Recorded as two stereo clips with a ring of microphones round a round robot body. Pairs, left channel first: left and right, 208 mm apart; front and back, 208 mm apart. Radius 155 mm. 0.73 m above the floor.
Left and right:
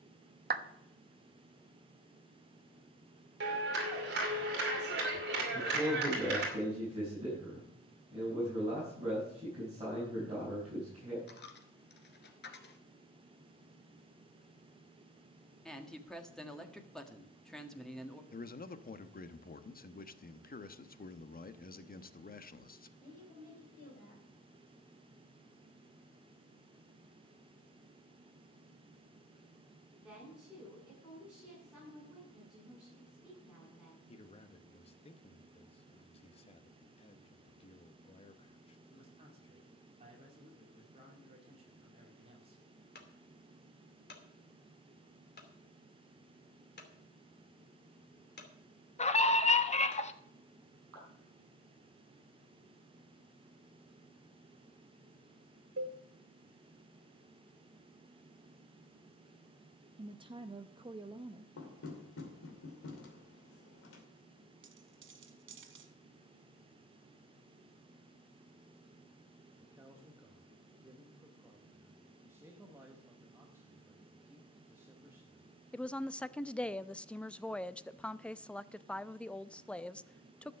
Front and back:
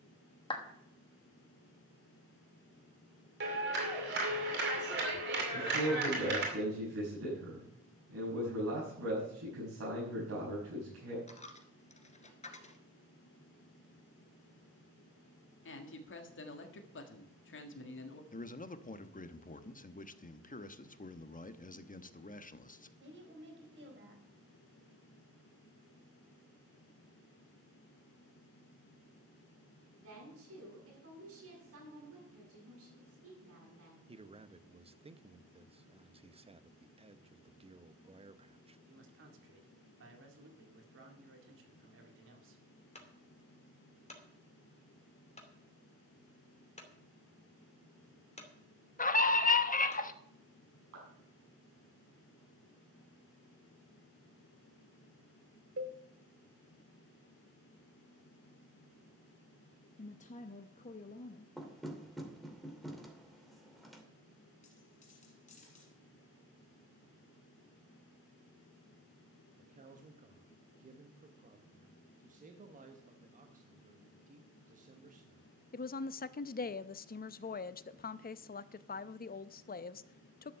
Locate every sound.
0.5 s a clap: 65° right, 1.1 m
3.4 s a clap: 135° right, 2.5 m
5.5 s a man speaking: 160° right, 6.5 m
11.3 s a dropped coin: 55° left, 1.7 m
15.7 s a man speaking: 5° left, 1.7 m
18.3 s a man speaking: 50° left, 1.1 m
23.0 s a woman speaking: 155° left, 4.5 m
29.9 s a woman speaking: straight behind, 8 m
34.1 s a man speaking: 135° left, 0.9 m
38.9 s a man speaking: 155° right, 2 m
43.0 s a clunk: 55° left, 3 m
49.0 s a scream: 40° left, 1.2 m
50.9 s a clap: 135° right, 6 m
55.8 s a cowbell: 135° right, 1.0 m
60.0 s a woman speaking: 35° right, 0.7 m
61.6 s knocking: 90° left, 2.5 m
64.6 s a dropped coin: 70° right, 1.3 m
69.6 s a man speaking: 165° right, 1.2 m
75.7 s a woman speaking: 5° left, 0.6 m